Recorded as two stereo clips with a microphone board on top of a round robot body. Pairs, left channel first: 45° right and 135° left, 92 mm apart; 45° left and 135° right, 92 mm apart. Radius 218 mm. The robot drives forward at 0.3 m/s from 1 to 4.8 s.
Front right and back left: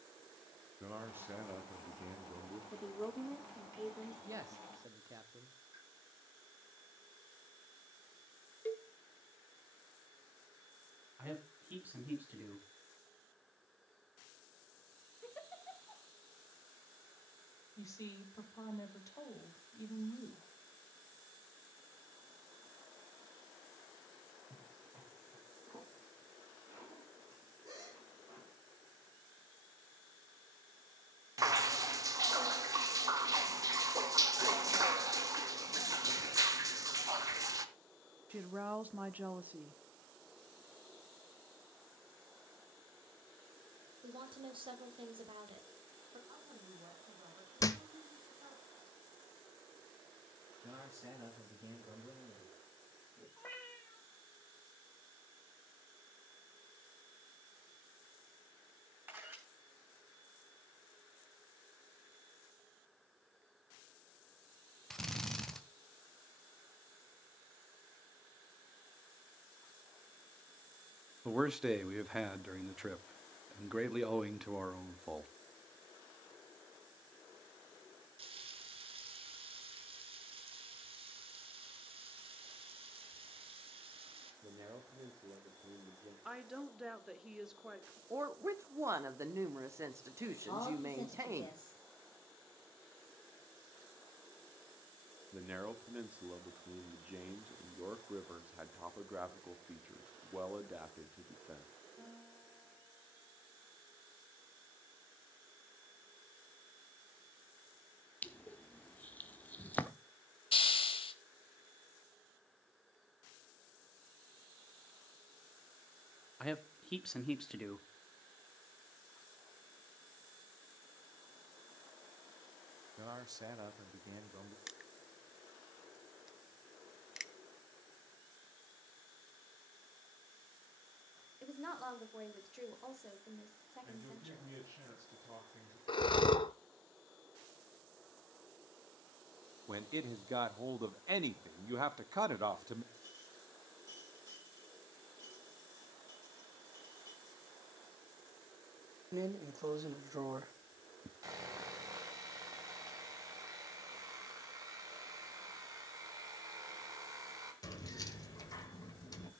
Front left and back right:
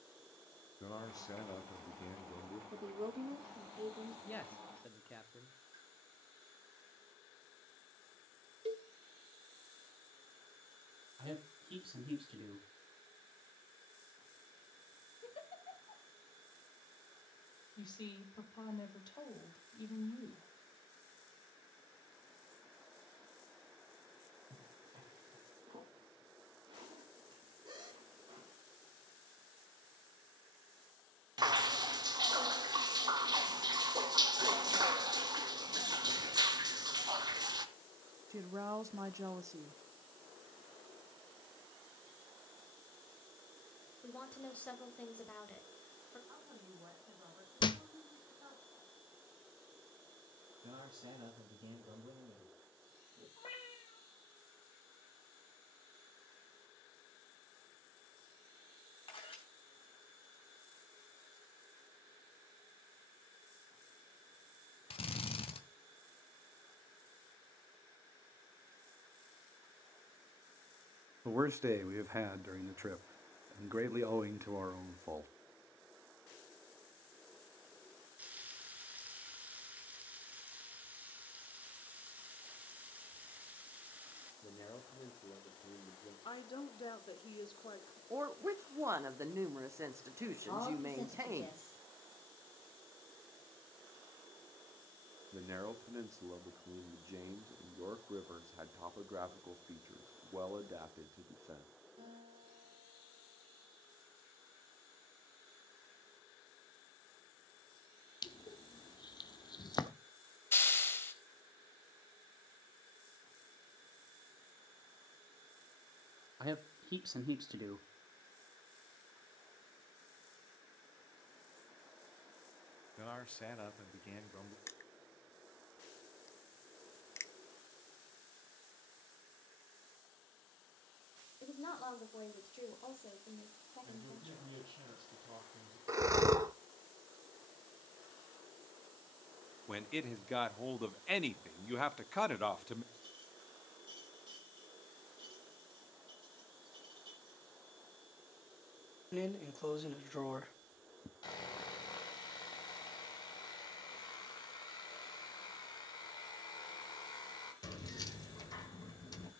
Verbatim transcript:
Gunnar sat up and began grumbling. The bewilderment from Abram's... Yes, said the captain. I have heaps and heaps to do. You see, Papa never told, even you. She had roused my jealousy. We want to know several things about it. But I'll tell you what, said Robert. Gunnar sat up and began grumbling anew. The worst day we have had during the trip, and greatly owing to our own fault. The narrow peninsula between the... I don't doubt that he is quite... Or which one of the numerous institutions All you maintain? The narrow peninsula between the James and York rivers had topographical features well adapted to defense. I have heaps and heaps to do. Gunnar sat up and began grumbling. It was not long before he withdrew also from his second and venture. Give me a chance to talk things. When it has got hold of anything, you have to cut it off to... In and close in a drawer.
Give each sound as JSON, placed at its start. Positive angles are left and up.
{"t": 0.8, "sound": "a man speaking", "azimuth_deg": 75, "distance_m": 1.6}
{"t": 2.7, "sound": "a woman speaking", "azimuth_deg": -130, "distance_m": 2.0}
{"t": 4.2, "sound": "a man speaking", "azimuth_deg": 105, "distance_m": 1.3}
{"t": 5.7, "sound": "a pop", "azimuth_deg": -175, "distance_m": 6.0}
{"t": 8.7, "sound": "a cowbell", "azimuth_deg": -115, "distance_m": 1.1}
{"t": 11.2, "sound": "a man speaking", "azimuth_deg": -155, "distance_m": 4.5}
{"t": 15.2, "sound": "a giggle", "azimuth_deg": 30, "distance_m": 1.0}
{"t": 17.8, "sound": "a woman speaking", "azimuth_deg": 5, "distance_m": 3.5}
{"t": 24.5, "sound": "a zipper", "azimuth_deg": -170, "distance_m": 8.5}
{"t": 27.6, "sound": "a gasp", "azimuth_deg": -175, "distance_m": 5.5}
{"t": 31.4, "sound": "dripping", "azimuth_deg": -175, "distance_m": 1.3}
{"t": 38.3, "sound": "a woman speaking", "azimuth_deg": -165, "distance_m": 1.0}
{"t": 44.0, "sound": "a woman speaking", "azimuth_deg": 120, "distance_m": 2.5}
{"t": 46.3, "sound": "a woman speaking", "azimuth_deg": 170, "distance_m": 5.0}
{"t": 47.6, "sound": "a thud", "azimuth_deg": 10, "distance_m": 0.8}
{"t": 50.6, "sound": "a man speaking", "azimuth_deg": -170, "distance_m": 8.5}
{"t": 53.4, "sound": "a cat meowing", "azimuth_deg": 25, "distance_m": 1.7}
{"t": 59.1, "sound": "a camera shutter", "azimuth_deg": 70, "distance_m": 5.5}
{"t": 64.9, "sound": "a drill", "azimuth_deg": 40, "distance_m": 1.7}
{"t": 71.2, "sound": "a man speaking", "azimuth_deg": -145, "distance_m": 1.1}
{"t": 78.2, "sound": "frying", "azimuth_deg": 150, "distance_m": 1.4}
{"t": 84.4, "sound": "a man speaking", "azimuth_deg": 90, "distance_m": 1.9}
{"t": 86.2, "sound": "a woman speaking", "azimuth_deg": 50, "distance_m": 1.8}
{"t": 88.1, "sound": "a woman speaking", "azimuth_deg": 180, "distance_m": 1.6}
{"t": 90.5, "sound": "a woman speaking", "azimuth_deg": -5, "distance_m": 2.0}
{"t": 95.3, "sound": "a man speaking", "azimuth_deg": -160, "distance_m": 1.7}
{"t": 102.0, "sound": "a guitar", "azimuth_deg": -135, "distance_m": 5.5}
{"t": 108.2, "sound": "crushing", "azimuth_deg": 25, "distance_m": 1.3}
{"t": 110.5, "sound": "a hiss", "azimuth_deg": -25, "distance_m": 0.7}
{"t": 116.4, "sound": "a man speaking", "azimuth_deg": -125, "distance_m": 1.0}
{"t": 123.0, "sound": "a man speaking", "azimuth_deg": 115, "distance_m": 1.1}
{"t": 124.7, "sound": "crushing", "azimuth_deg": 55, "distance_m": 0.9}
{"t": 131.4, "sound": "a woman speaking", "azimuth_deg": 45, "distance_m": 2.5}
{"t": 133.8, "sound": "a man speaking", "azimuth_deg": -170, "distance_m": 8.5}
{"t": 135.9, "sound": "breathing", "azimuth_deg": -80, "distance_m": 0.6}
{"t": 139.7, "sound": "a man speaking", "azimuth_deg": 135, "distance_m": 1.0}
{"t": 142.9, "sound": "a clink", "azimuth_deg": -170, "distance_m": 9.5}
{"t": 149.1, "sound": "a drawer", "azimuth_deg": 130, "distance_m": 0.6}
{"t": 151.2, "sound": "sawing", "azimuth_deg": 85, "distance_m": 3.0}
{"t": 157.6, "sound": "keys jangling", "azimuth_deg": 0, "distance_m": 1.6}